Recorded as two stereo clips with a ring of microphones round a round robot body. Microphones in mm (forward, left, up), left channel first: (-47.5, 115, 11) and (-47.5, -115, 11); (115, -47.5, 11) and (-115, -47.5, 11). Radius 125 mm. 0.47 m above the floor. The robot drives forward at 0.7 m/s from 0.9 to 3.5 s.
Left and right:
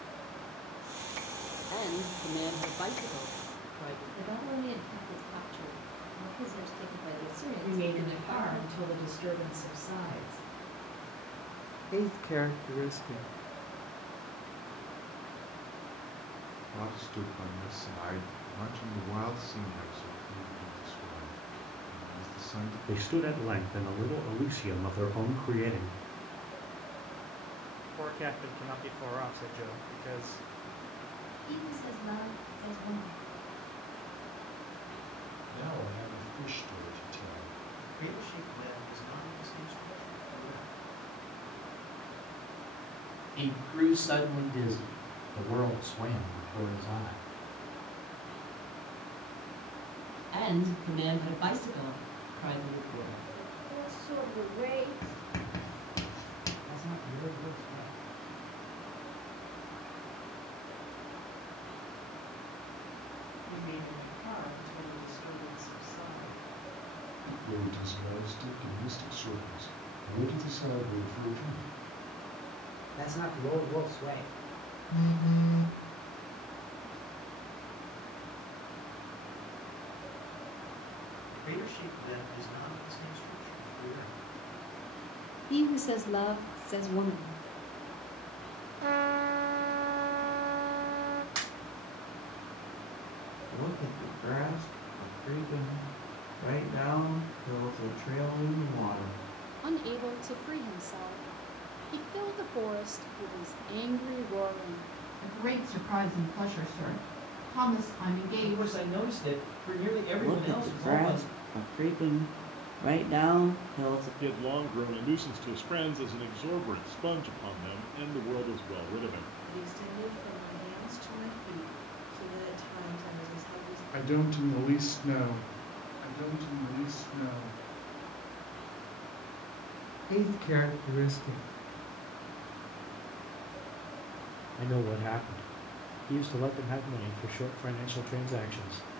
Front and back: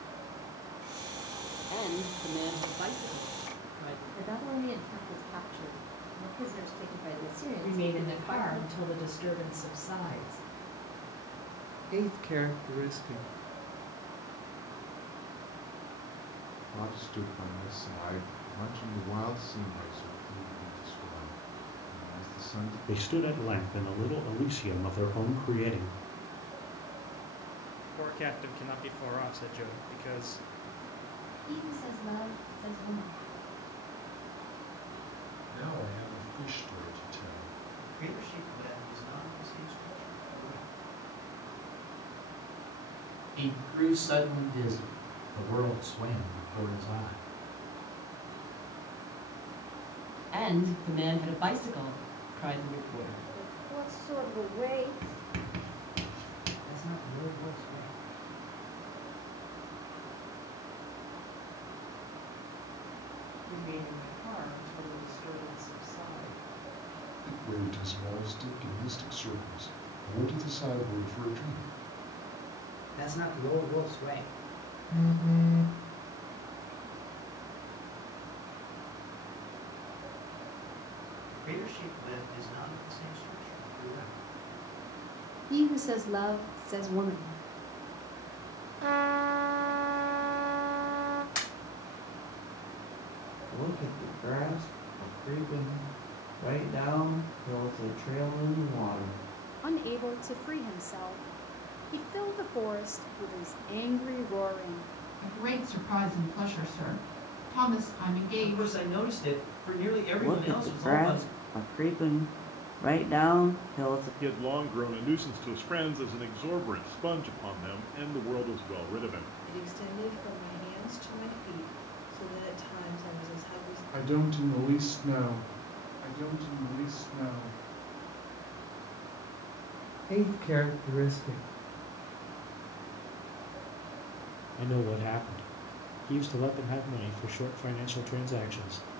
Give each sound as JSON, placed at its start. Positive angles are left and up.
{"t": 1.7, "sound": "a woman speaking", "azimuth_deg": 30, "distance_m": 0.8}
{"t": 4.2, "sound": "a woman speaking", "azimuth_deg": -110, "distance_m": 1.2}
{"t": 7.6, "sound": "a woman speaking", "azimuth_deg": -55, "distance_m": 4.0}
{"t": 11.9, "sound": "a man speaking", "azimuth_deg": 160, "distance_m": 0.9}
{"t": 16.7, "sound": "a man speaking", "azimuth_deg": -5, "distance_m": 1.3}
{"t": 22.9, "sound": "a man speaking", "azimuth_deg": -20, "distance_m": 1.2}
{"t": 28.0, "sound": "a man speaking", "azimuth_deg": -15, "distance_m": 0.9}
{"t": 31.5, "sound": "a woman speaking", "azimuth_deg": 80, "distance_m": 2.5}
{"t": 35.5, "sound": "a man speaking", "azimuth_deg": -150, "distance_m": 2.5}
{"t": 37.9, "sound": "a man speaking", "azimuth_deg": 115, "distance_m": 3.5}
{"t": 43.4, "sound": "a man speaking", "azimuth_deg": 175, "distance_m": 3.5}
{"t": 50.3, "sound": "a woman speaking", "azimuth_deg": -95, "distance_m": 3.5}
{"t": 53.4, "sound": "a woman speaking", "azimuth_deg": -105, "distance_m": 1.6}
{"t": 55.0, "sound": "writing", "azimuth_deg": 165, "distance_m": 1.6}
{"t": 56.6, "sound": "a man speaking", "azimuth_deg": -15, "distance_m": 4.0}
{"t": 63.5, "sound": "a woman speaking", "azimuth_deg": 105, "distance_m": 2.5}
{"t": 67.3, "sound": "a man speaking", "azimuth_deg": -90, "distance_m": 3.0}
{"t": 73.0, "sound": "a man speaking", "azimuth_deg": 15, "distance_m": 2.0}
{"t": 74.9, "sound": "a phone buzzing", "azimuth_deg": 85, "distance_m": 0.9}
{"t": 81.3, "sound": "a man speaking", "azimuth_deg": 120, "distance_m": 3.5}
{"t": 85.5, "sound": "a woman speaking", "azimuth_deg": 120, "distance_m": 1.1}
{"t": 88.8, "sound": "a trumpet", "azimuth_deg": -135, "distance_m": 0.6}
{"t": 91.3, "sound": "a pop", "azimuth_deg": -55, "distance_m": 4.5}
{"t": 93.5, "sound": "a man speaking", "azimuth_deg": 65, "distance_m": 1.8}
{"t": 99.6, "sound": "a woman speaking", "azimuth_deg": -55, "distance_m": 0.7}
{"t": 105.2, "sound": "a woman speaking", "azimuth_deg": -10, "distance_m": 4.0}
{"t": 108.4, "sound": "a man speaking", "azimuth_deg": -15, "distance_m": 2.5}
{"t": 110.2, "sound": "a man speaking", "azimuth_deg": -70, "distance_m": 0.8}
{"t": 114.2, "sound": "a man speaking", "azimuth_deg": -110, "distance_m": 0.7}
{"t": 119.5, "sound": "a woman speaking", "azimuth_deg": -45, "distance_m": 1.9}
{"t": 123.9, "sound": "a man speaking", "azimuth_deg": 120, "distance_m": 1.5}
{"t": 126.0, "sound": "a man speaking", "azimuth_deg": 110, "distance_m": 3.5}
{"t": 130.1, "sound": "a man speaking", "azimuth_deg": 80, "distance_m": 1.7}
{"t": 134.6, "sound": "a man speaking", "azimuth_deg": 15, "distance_m": 0.9}